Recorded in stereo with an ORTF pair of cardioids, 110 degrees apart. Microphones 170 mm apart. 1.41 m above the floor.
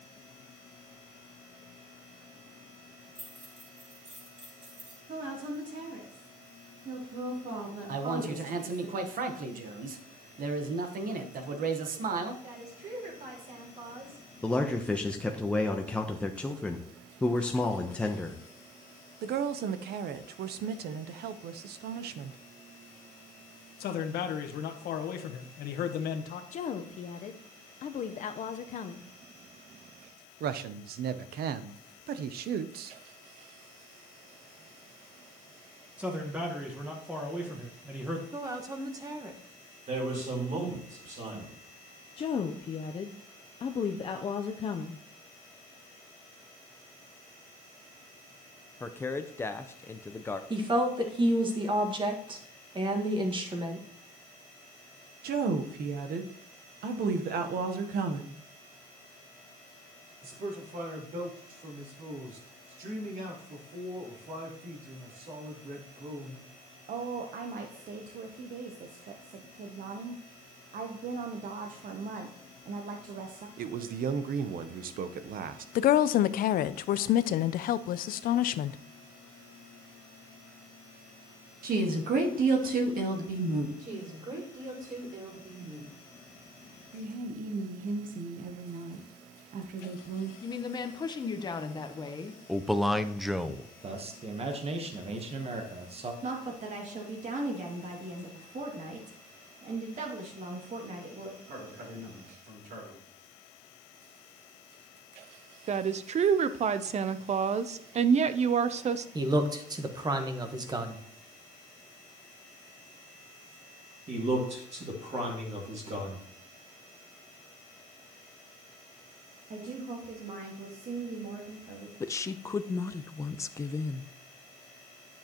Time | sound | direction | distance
3.1 | keys jangling | 40° right | 5.5 m
5.1 | a woman speaking | 55° right | 3 m
7.9 | a man speaking | 55° right | 1.2 m
12.4 | a woman speaking | 50° right | 4.5 m
14.4 | a man speaking | 5° left | 0.8 m
19.2 | a woman speaking | 70° right | 0.7 m
23.8 | a man speaking | 70° left | 1.2 m
26.5 | a woman speaking | 45° left | 0.9 m
30.4 | a man speaking | 65° right | 0.6 m
36.0 | a man speaking | 10° right | 1.4 m
38.3 | a woman speaking | 20° right | 1.2 m
39.9 | a man speaking | 50° right | 4.5 m
42.2 | a woman speaking | 35° left | 0.6 m
48.8 | a man speaking | 15° left | 0.7 m
50.5 | a woman speaking | 30° right | 1.7 m
55.2 | a woman speaking | 65° right | 1.1 m
60.2 | a man speaking | 60° right | 3 m
66.9 | a woman speaking | 55° right | 0.9 m
73.6 | a man speaking | 55° right | 0.7 m
75.8 | a woman speaking | 55° left | 0.5 m
81.6 | a woman speaking | 60° right | 1.5 m
83.8 | a woman speaking | 50° right | 5 m
86.9 | a woman speaking | 50° right | 0.9 m
90.4 | a woman speaking | 25° left | 1.0 m
92.5 | a man speaking | straight ahead | 0.6 m
93.8 | a man speaking | 35° right | 1.1 m
96.2 | a woman speaking | 45° right | 2.5 m
101.5 | a man speaking | 70° right | 4.5 m
105.7 | a woman speaking | 40° right | 0.6 m
109.2 | a man speaking | 25° right | 1.2 m
114.1 | a man speaking | 40° right | 2 m
119.5 | a woman speaking | 45° right | 1.8 m
122.0 | a woman speaking | 20° left | 0.6 m